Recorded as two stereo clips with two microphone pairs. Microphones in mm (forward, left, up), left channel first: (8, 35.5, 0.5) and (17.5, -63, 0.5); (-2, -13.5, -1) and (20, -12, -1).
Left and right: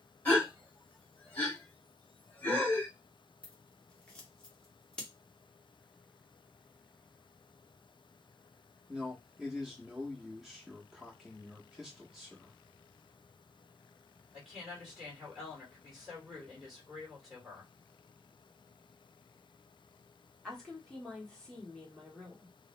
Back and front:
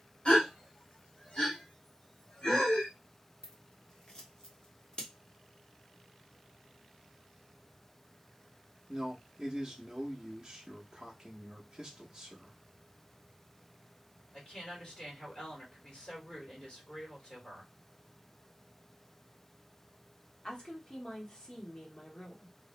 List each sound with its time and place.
0.2 s a gasp: 160° left, 1.7 m
3.4 s scissors: 175° left, 0.8 m
8.9 s a man speaking: 15° right, 0.6 m
14.3 s a woman speaking: 170° right, 1.9 m
20.4 s a woman speaking: 175° left, 0.9 m